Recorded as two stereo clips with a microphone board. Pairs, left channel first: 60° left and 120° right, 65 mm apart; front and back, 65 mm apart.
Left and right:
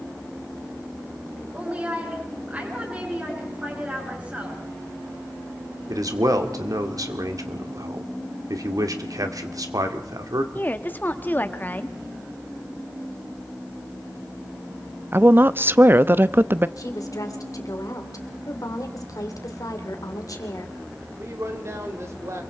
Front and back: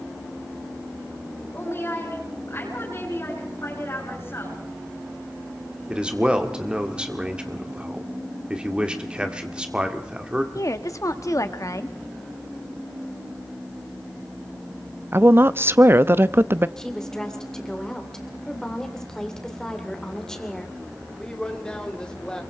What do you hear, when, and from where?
1.5 s a woman speaking: 50° right, 8 m
5.9 s a man speaking: 105° right, 2.0 m
10.6 s a woman speaking: 5° left, 1.2 m
15.1 s a woman speaking: 155° right, 0.5 m
16.8 s a woman speaking: 80° left, 2.5 m
21.1 s a man speaking: 80° right, 2.5 m